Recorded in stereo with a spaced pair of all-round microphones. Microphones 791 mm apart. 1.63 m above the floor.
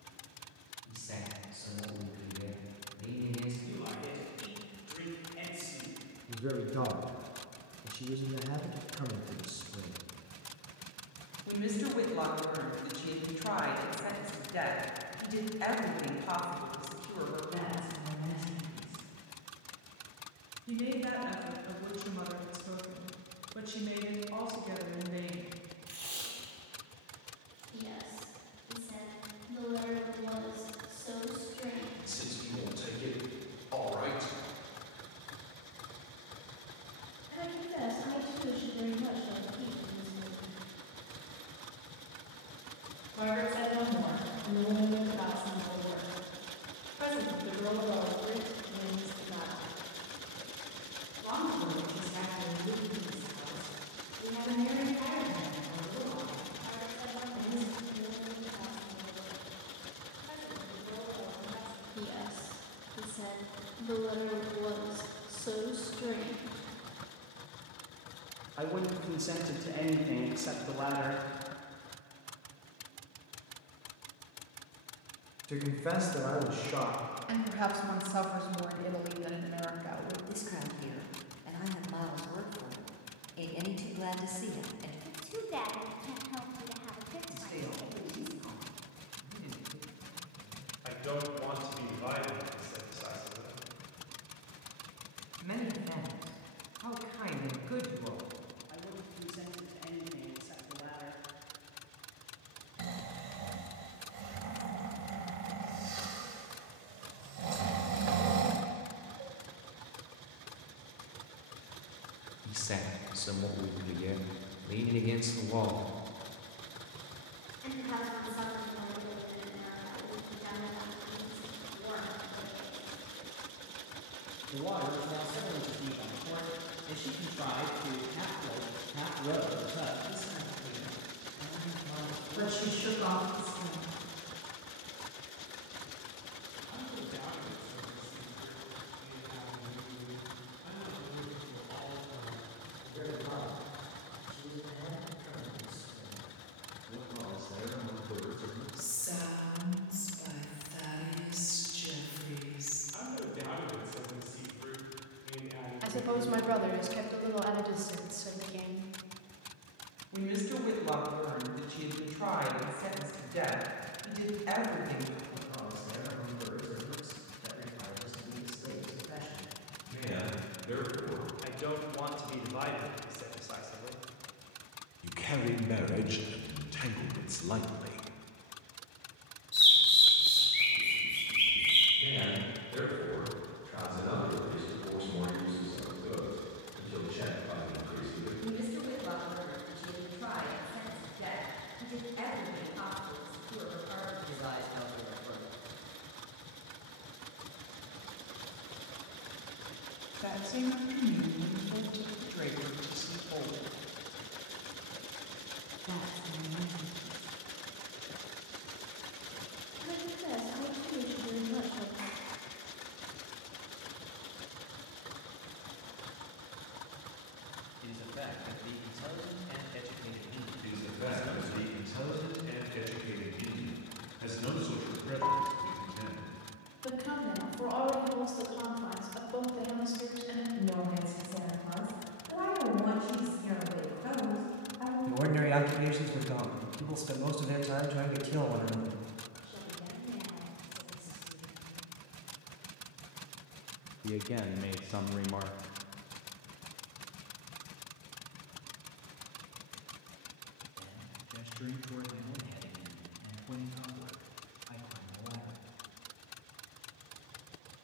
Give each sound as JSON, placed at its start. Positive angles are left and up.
{"t": 0.8, "sound": "a man speaking", "side_deg": 70, "distance_m": 1.9}
{"t": 3.6, "sound": "a man speaking", "side_deg": 70, "distance_m": 1.7}
{"t": 6.3, "sound": "a man speaking", "side_deg": -25, "distance_m": 0.5}
{"t": 11.5, "sound": "a woman speaking", "side_deg": 35, "distance_m": 0.8}
{"t": 17.5, "sound": "a woman speaking", "side_deg": 35, "distance_m": 2.0}
{"t": 20.7, "sound": "a woman speaking", "side_deg": -20, "distance_m": 0.6}
{"t": 25.9, "sound": "tape being pulled", "side_deg": -30, "distance_m": 1.0}
{"t": 27.7, "sound": "a woman speaking", "side_deg": 35, "distance_m": 2.0}
{"t": 32.0, "sound": "a man speaking", "side_deg": 75, "distance_m": 1.6}
{"t": 37.3, "sound": "a woman speaking", "side_deg": 45, "distance_m": 1.1}
{"t": 43.1, "sound": "a woman speaking", "side_deg": 60, "distance_m": 1.4}
{"t": 48.2, "sound": "a woman speaking", "side_deg": -10, "distance_m": 0.8}
{"t": 51.2, "sound": "a woman speaking", "side_deg": 50, "distance_m": 1.6}
{"t": 56.6, "sound": "a woman speaking", "side_deg": 70, "distance_m": 1.6}
{"t": 62.0, "sound": "a woman speaking", "side_deg": 5, "distance_m": 0.6}
{"t": 68.6, "sound": "a man speaking", "side_deg": -5, "distance_m": 0.6}
{"t": 75.5, "sound": "a man speaking", "side_deg": 0, "distance_m": 0.7}
{"t": 77.3, "sound": "a woman speaking", "side_deg": -40, "distance_m": 0.6}
{"t": 80.3, "sound": "a woman speaking", "side_deg": 35, "distance_m": 0.7}
{"t": 85.0, "sound": "a woman speaking", "side_deg": 0, "distance_m": 0.6}
{"t": 87.3, "sound": "a man speaking", "side_deg": -25, "distance_m": 0.6}
{"t": 90.8, "sound": "a man speaking", "side_deg": 45, "distance_m": 1.1}
{"t": 95.4, "sound": "a man speaking", "side_deg": -25, "distance_m": 0.5}
{"t": 98.7, "sound": "a man speaking", "side_deg": 15, "distance_m": 0.7}
{"t": 102.8, "sound": "snoring", "side_deg": -70, "distance_m": 0.6}
{"t": 109.2, "sound": "a cowbell", "side_deg": -25, "distance_m": 0.6}
{"t": 112.5, "sound": "a man speaking", "side_deg": 75, "distance_m": 0.8}
{"t": 117.6, "sound": "a woman speaking", "side_deg": 80, "distance_m": 1.5}
{"t": 124.5, "sound": "a man speaking", "side_deg": -5, "distance_m": 0.9}
{"t": 130.1, "sound": "a woman speaking", "side_deg": 15, "distance_m": 1.3}
{"t": 132.3, "sound": "a woman speaking", "side_deg": 15, "distance_m": 1.4}
{"t": 136.7, "sound": "a man speaking", "side_deg": 20, "distance_m": 1.7}
{"t": 142.8, "sound": "a man speaking", "side_deg": 75, "distance_m": 1.9}
{"t": 146.9, "sound": "a man speaking", "side_deg": 10, "distance_m": 0.7}
{"t": 148.8, "sound": "a woman speaking", "side_deg": 55, "distance_m": 1.4}
{"t": 152.9, "sound": "a man speaking", "side_deg": 70, "distance_m": 1.9}
{"t": 155.8, "sound": "a woman speaking", "side_deg": -50, "distance_m": 0.6}
{"t": 160.1, "sound": "a woman speaking", "side_deg": -30, "distance_m": 0.9}
{"t": 165.3, "sound": "a man speaking", "side_deg": 20, "distance_m": 1.6}
{"t": 169.9, "sound": "a man speaking", "side_deg": 30, "distance_m": 1.9}
{"t": 171.4, "sound": "a man speaking", "side_deg": 80, "distance_m": 0.9}
{"t": 175.0, "sound": "a man speaking", "side_deg": 75, "distance_m": 0.7}
{"t": 179.5, "sound": "a bird", "side_deg": 15, "distance_m": 1.5}
{"t": 182.0, "sound": "a man speaking", "side_deg": 60, "distance_m": 1.9}
{"t": 188.4, "sound": "a woman speaking", "side_deg": 20, "distance_m": 1.9}
{"t": 194.3, "sound": "a man speaking", "side_deg": -20, "distance_m": 0.8}
{"t": 200.2, "sound": "a woman speaking", "side_deg": 40, "distance_m": 0.7}
{"t": 205.9, "sound": "a woman speaking", "side_deg": -25, "distance_m": 0.6}
{"t": 209.8, "sound": "a woman speaking", "side_deg": -5, "distance_m": 0.9}
{"t": 212.0, "sound": "tapping", "side_deg": 15, "distance_m": 2.0}
{"t": 217.8, "sound": "a man speaking", "side_deg": 45, "distance_m": 0.7}
{"t": 220.6, "sound": "a man speaking", "side_deg": 30, "distance_m": 1.2}
{"t": 225.2, "sound": "a piano", "side_deg": 5, "distance_m": 0.5}
{"t": 226.8, "sound": "a woman speaking", "side_deg": 60, "distance_m": 1.3}
{"t": 230.5, "sound": "a woman speaking", "side_deg": 25, "distance_m": 1.9}
{"t": 235.1, "sound": "a man speaking", "side_deg": -40, "distance_m": 0.6}
{"t": 239.3, "sound": "a woman speaking", "side_deg": 55, "distance_m": 1.0}
{"t": 244.0, "sound": "a man speaking", "side_deg": 80, "distance_m": 0.5}
{"t": 250.8, "sound": "a man speaking", "side_deg": 25, "distance_m": 0.5}